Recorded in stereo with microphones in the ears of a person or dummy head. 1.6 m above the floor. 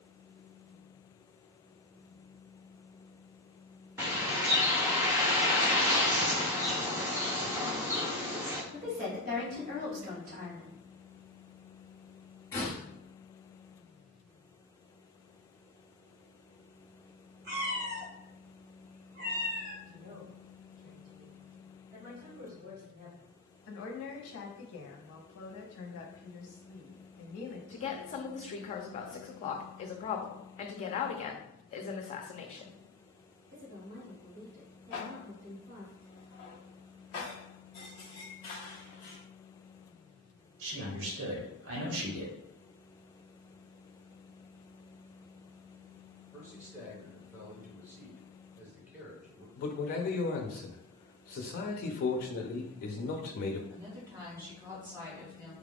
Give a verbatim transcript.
They said that Barrington Earl was going to Ireland. An ordinary chat began while Clodagh turned up Peter's sleeve and kneeling. To get some of the streetcars about six o'clock is a problem, and to get out again is an assassination. Isabel might have believed it. They all have been fun. She understood. I know she did. Percy staggered and fell into a seat as the carriage. But whatever your answer, society, fortunately, is not made of... Another time she caught sight of him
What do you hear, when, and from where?
4.0 s a bird: 15° right (ahead or behind), 0.6 m
8.7 s a woman speaking: 50° right (ahead or behind), 2 m
12.5 s a door slam: 15° left (ahead or behind), 0.6 m
17.5 s a cat meowing: 50° right (ahead or behind), 2 m
19.9 s a woman speaking: 50° right (ahead or behind), 1.9 m
23.7 s a woman speaking: 75° left (ahead or behind), 0.9 m
27.7 s a woman speaking: 35° left (ahead or behind), 0.7 m
33.5 s a woman speaking: 40° right (ahead or behind), 2 m
34.9 s dishes clattering: 25° left (ahead or behind), 0.7 m
40.6 s a man speaking: 75° right (ahead or behind), 1.2 m
46.3 s a man speaking: 10° right (ahead or behind), 1.6 m
49.6 s a man speaking: 45° left (ahead or behind), 0.7 m
53.7 s a woman speaking: 20° right (ahead or behind), 1.5 m